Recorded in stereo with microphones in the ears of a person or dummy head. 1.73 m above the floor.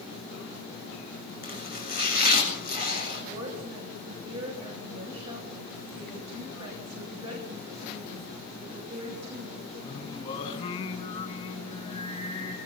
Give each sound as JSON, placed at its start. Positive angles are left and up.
{"t": 1.4, "sound": "chopping", "side_deg": 45, "distance_m": 7.0}
{"t": 3.2, "sound": "a woman speaking", "side_deg": -30, "distance_m": 8.5}
{"t": 9.8, "sound": "singing", "side_deg": 35, "distance_m": 3.5}